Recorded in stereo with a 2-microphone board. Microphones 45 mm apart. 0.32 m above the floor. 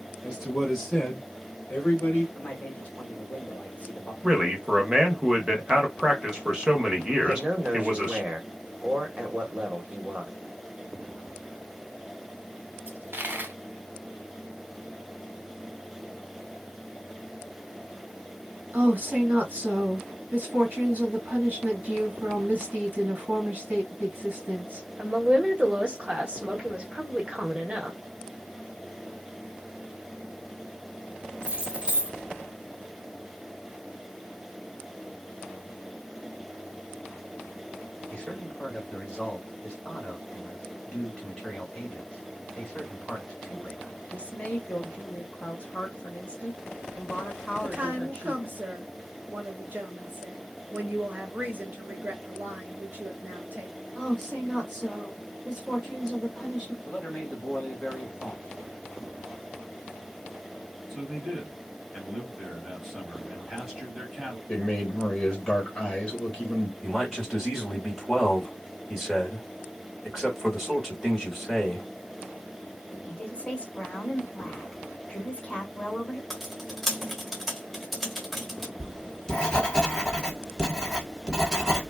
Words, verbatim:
As to what is said, everybody... Really, for a man who had been out of practice for so many years, no it was a... where or at what level he was. Oh, say not so. Misfortunes are the punishment due for all misdeeds in a former state of existence. Among women of the lowest class, smoking was probably common enough. A certain part of the result is thought of as due to material agents, a certain part too late. Dismay filled Julia Cloud's heart for an instant, and brought a power to her cheek. The time will come, sir, one of the gentlemen said, when you will have reason to regret the line which you have now taken. Oh, say not so. Misfortunes are the punishment. The letter made the boy very thoughtful. So they did, and lived there that summer, and pastured their cattle. It made Maria's dark eyes look even... You might just as easily be twelve, he said, except for the sorts of things you say. He did his face brown and black, drew his cap well over his...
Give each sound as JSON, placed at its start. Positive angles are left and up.
{"t": 0.2, "sound": "a man speaking", "side_deg": -15, "distance_m": 1.4}
{"t": 2.3, "sound": "a man speaking", "side_deg": 35, "distance_m": 1.3}
{"t": 4.2, "sound": "a man speaking", "side_deg": -15, "distance_m": 0.9}
{"t": 7.2, "sound": "a man speaking", "side_deg": -25, "distance_m": 1.1}
{"t": 12.9, "sound": "a dropped coin", "side_deg": -50, "distance_m": 0.5}
{"t": 18.7, "sound": "a woman speaking", "side_deg": -35, "distance_m": 1.8}
{"t": 25.0, "sound": "a woman speaking", "side_deg": -25, "distance_m": 1.0}
{"t": 31.4, "sound": "keys jangling", "side_deg": -25, "distance_m": 1.0}
{"t": 38.1, "sound": "a man speaking", "side_deg": 20, "distance_m": 1.6}
{"t": 44.1, "sound": "a woman speaking", "side_deg": 30, "distance_m": 1.0}
{"t": 47.6, "sound": "a woman speaking", "side_deg": -40, "distance_m": 1.1}
{"t": 54.0, "sound": "a woman speaking", "side_deg": 5, "distance_m": 1.4}
{"t": 56.8, "sound": "a man speaking", "side_deg": 25, "distance_m": 1.4}
{"t": 60.9, "sound": "a man speaking", "side_deg": -10, "distance_m": 1.5}
{"t": 64.5, "sound": "a man speaking", "side_deg": 20, "distance_m": 1.3}
{"t": 66.8, "sound": "a man speaking", "side_deg": -10, "distance_m": 1.4}
{"t": 72.9, "sound": "a woman speaking", "side_deg": 25, "distance_m": 1.5}
{"t": 76.3, "sound": "typing on a keyboard", "side_deg": 0, "distance_m": 1.5}
{"t": 78.8, "sound": "writing", "side_deg": 10, "distance_m": 1.4}